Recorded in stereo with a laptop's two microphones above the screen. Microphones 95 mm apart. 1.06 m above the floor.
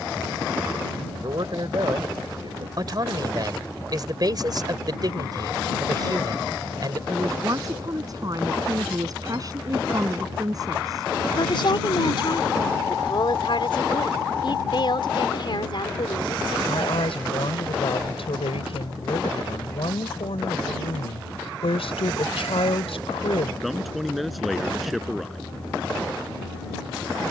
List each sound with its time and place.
1.2 s a man speaking: 55° right (ahead or behind)
2.8 s a man speaking: 45° right (ahead or behind)
7.1 s a man speaking: 40° right (ahead or behind)
11.3 s a woman speaking: 55° left (ahead or behind)
16.7 s a woman speaking: 85° left
23.6 s a man speaking: centre (ahead or behind)